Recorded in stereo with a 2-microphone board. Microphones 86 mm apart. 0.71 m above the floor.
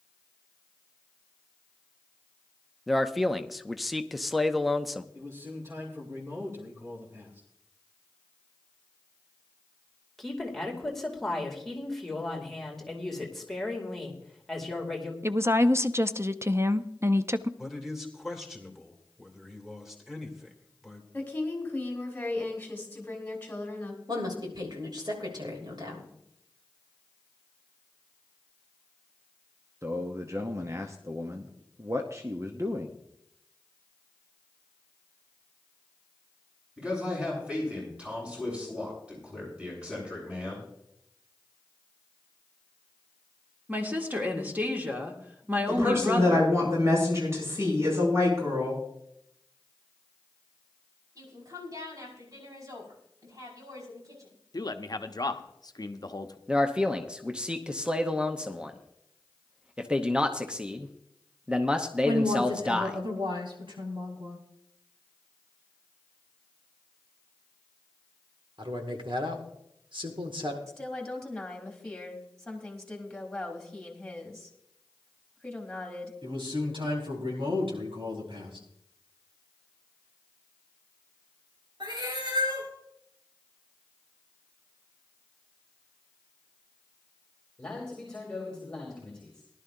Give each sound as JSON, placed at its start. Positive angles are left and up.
{"t": 2.9, "sound": "a man speaking", "side_deg": 0, "distance_m": 0.6}
{"t": 5.1, "sound": "a man speaking", "side_deg": -35, "distance_m": 2.5}
{"t": 10.2, "sound": "a woman speaking", "side_deg": 5, "distance_m": 2.5}
{"t": 15.2, "sound": "a woman speaking", "side_deg": -30, "distance_m": 0.5}
{"t": 17.6, "sound": "a man speaking", "side_deg": -5, "distance_m": 2.5}
{"t": 21.1, "sound": "a woman speaking", "side_deg": 20, "distance_m": 3.5}
{"t": 24.1, "sound": "a woman speaking", "side_deg": -50, "distance_m": 3.0}
{"t": 29.8, "sound": "a man speaking", "side_deg": -35, "distance_m": 0.9}
{"t": 36.8, "sound": "a man speaking", "side_deg": -15, "distance_m": 8.0}
{"t": 43.7, "sound": "a woman speaking", "side_deg": -20, "distance_m": 2.0}
{"t": 45.7, "sound": "a woman speaking", "side_deg": -30, "distance_m": 8.5}
{"t": 51.1, "sound": "a woman speaking", "side_deg": -40, "distance_m": 5.5}
{"t": 54.5, "sound": "a man speaking", "side_deg": 50, "distance_m": 0.8}
{"t": 56.5, "sound": "a man speaking", "side_deg": -10, "distance_m": 0.9}
{"t": 62.0, "sound": "a woman speaking", "side_deg": -70, "distance_m": 4.5}
{"t": 68.6, "sound": "a man speaking", "side_deg": -70, "distance_m": 2.0}
{"t": 70.7, "sound": "a woman speaking", "side_deg": 5, "distance_m": 2.5}
{"t": 76.2, "sound": "a man speaking", "side_deg": -80, "distance_m": 4.5}
{"t": 81.8, "sound": "a cat meowing", "side_deg": -60, "distance_m": 2.0}
{"t": 87.6, "sound": "a man speaking", "side_deg": 10, "distance_m": 3.0}